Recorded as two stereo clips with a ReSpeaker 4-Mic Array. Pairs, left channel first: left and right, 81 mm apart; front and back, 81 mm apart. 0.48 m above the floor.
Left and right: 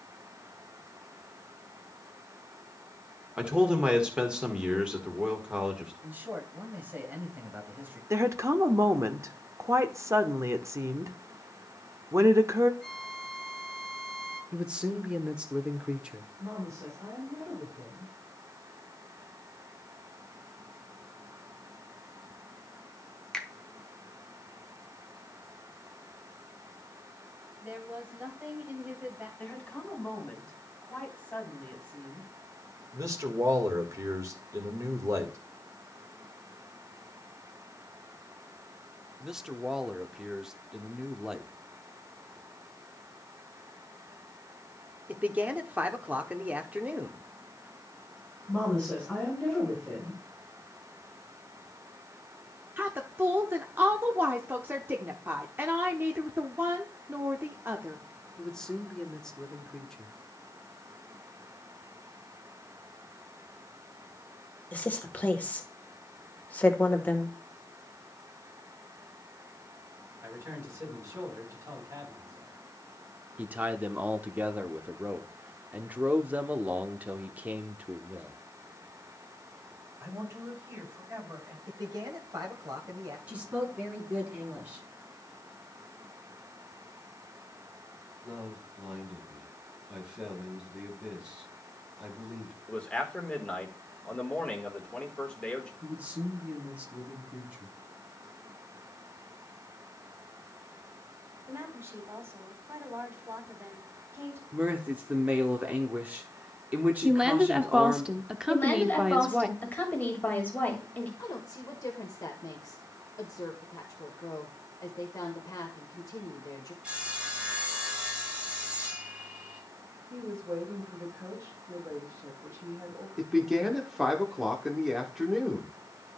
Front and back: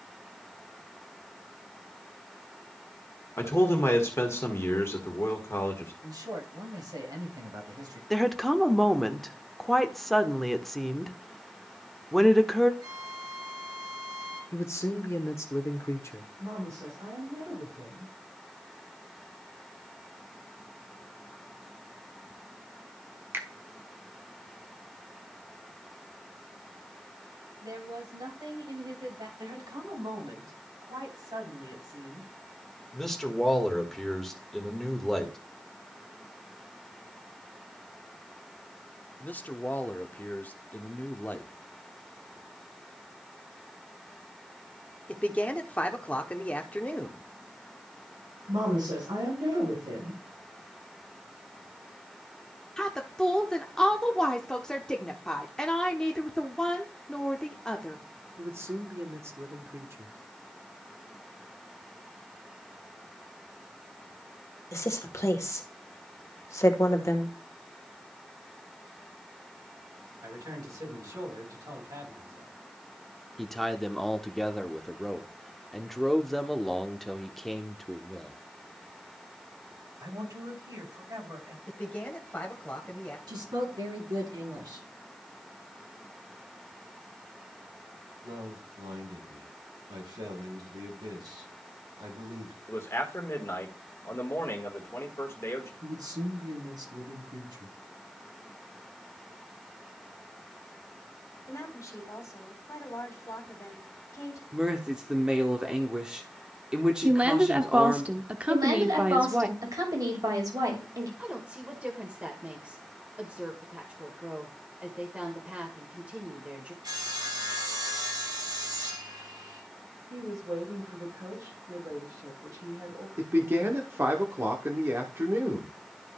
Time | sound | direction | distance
3.4 | a man speaking | 20° right | 1.6 m
6.0 | a man speaking | 150° right | 2.5 m
8.1 | a woman speaking | 85° right | 0.8 m
12.8 | a violin | 170° left | 1.7 m
14.5 | a man speaking | 20° right | 1.2 m
16.4 | a woman speaking | 135° right | 5.5 m
23.3 | a finger snap | 165° left | 1.2 m
27.6 | a woman speaking | 155° right | 2.5 m
29.4 | a woman speaking | 160° left | 3 m
32.9 | a man speaking | 80° right | 1.7 m
39.2 | a man speaking | 20° right | 0.8 m
45.1 | a man speaking | 45° right | 1.1 m
48.5 | a woman speaking | 175° left | 4 m
52.8 | a woman speaking | 70° right | 0.8 m
58.4 | a man speaking | 165° left | 1.3 m
64.7 | a woman speaking | 30° left | 1.5 m
70.2 | a man speaking | 140° right | 4 m
73.4 | a man speaking | 80° right | 0.7 m
80.0 | a man speaking | 140° right | 4 m
81.7 | a man speaking | 65° right | 2.0 m
83.3 | a woman speaking | 160° right | 4.5 m
88.2 | a man speaking | 165° right | 3.5 m
92.7 | a man speaking | 25° left | 1.6 m
95.8 | a man speaking | 160° right | 3.5 m
101.5 | a woman speaking | 40° right | 3 m
104.5 | a man speaking | 115° right | 0.9 m
107.0 | a woman speaking | 150° right | 0.7 m
108.5 | a woman speaking | 155° left | 2.5 m
111.2 | a woman speaking | 110° left | 1.5 m
116.8 | sawing | 160° right | 4 m
120.1 | a woman speaking | 140° right | 3 m
123.2 | a man speaking | 170° right | 1.0 m